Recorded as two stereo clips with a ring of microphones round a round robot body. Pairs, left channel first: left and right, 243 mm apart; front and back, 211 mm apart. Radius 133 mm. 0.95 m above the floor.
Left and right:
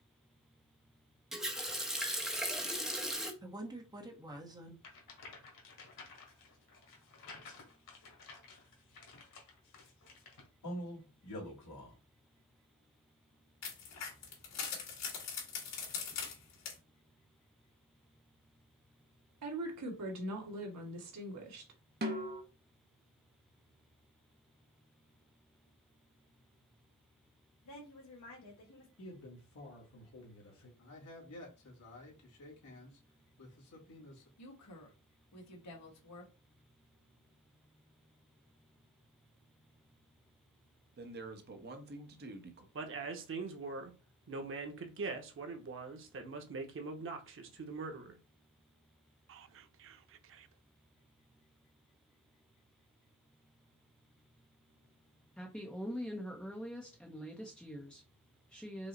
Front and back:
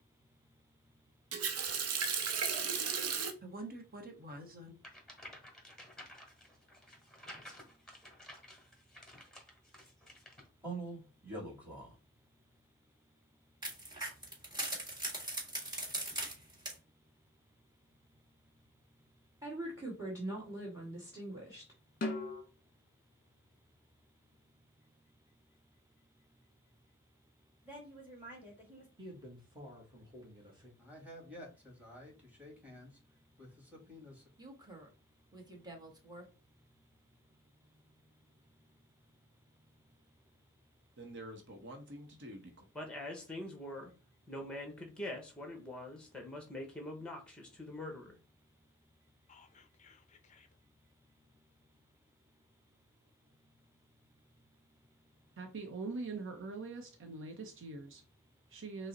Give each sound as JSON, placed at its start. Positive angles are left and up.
{"t": 1.3, "sound": "a running tap", "azimuth_deg": 180, "distance_m": 0.7}
{"t": 3.4, "sound": "a woman speaking", "azimuth_deg": -160, "distance_m": 0.8}
{"t": 4.8, "sound": "a rattle", "azimuth_deg": 85, "distance_m": 1.3}
{"t": 10.6, "sound": "a man speaking", "azimuth_deg": 100, "distance_m": 2.0}
{"t": 13.6, "sound": "a crack", "azimuth_deg": 110, "distance_m": 2.0}
{"t": 19.4, "sound": "a woman speaking", "azimuth_deg": -100, "distance_m": 1.5}
{"t": 22.0, "sound": "a snare drum", "azimuth_deg": -45, "distance_m": 1.0}
{"t": 27.6, "sound": "a woman speaking", "azimuth_deg": 100, "distance_m": 1.9}
{"t": 29.0, "sound": "a man speaking", "azimuth_deg": 110, "distance_m": 1.3}
{"t": 30.8, "sound": "a man speaking", "azimuth_deg": 95, "distance_m": 1.9}
{"t": 34.4, "sound": "a woman speaking", "azimuth_deg": 110, "distance_m": 1.3}
{"t": 41.0, "sound": "a man speaking", "azimuth_deg": -140, "distance_m": 0.8}
{"t": 42.8, "sound": "a man speaking", "azimuth_deg": -85, "distance_m": 0.9}
{"t": 49.3, "sound": "whispering", "azimuth_deg": -55, "distance_m": 0.5}
{"t": 55.4, "sound": "a woman speaking", "azimuth_deg": 175, "distance_m": 0.6}